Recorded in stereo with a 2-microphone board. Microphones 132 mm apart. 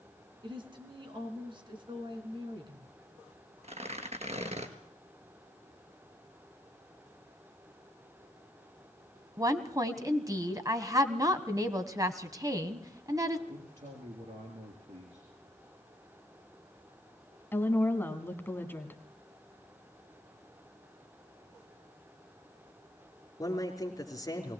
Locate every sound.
0.4 s a woman speaking: 40° right (ahead or behind), 2.5 m
3.6 s tearing paper: 55° right (ahead or behind), 1.8 m
9.4 s a woman speaking: 30° right (ahead or behind), 1.2 m
13.5 s a woman speaking: 65° right (ahead or behind), 3.5 m
17.5 s a woman speaking: 15° left (ahead or behind), 1.9 m
23.4 s a man speaking: 25° left (ahead or behind), 3.5 m